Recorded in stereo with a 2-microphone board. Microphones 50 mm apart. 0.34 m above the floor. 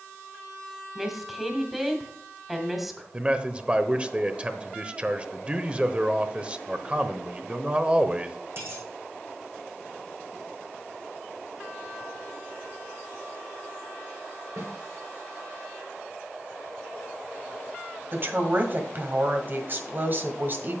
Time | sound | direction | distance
0.9 | a woman speaking | 5° right (ahead or behind) | 1.6 m
3.1 | a man speaking | 25° right (ahead or behind) | 0.9 m
8.6 | a dropped coin | 55° right (ahead or behind) | 5 m
14.6 | a snare drum | 75° right (ahead or behind) | 4.5 m
18.1 | a woman speaking | 45° right (ahead or behind) | 1.7 m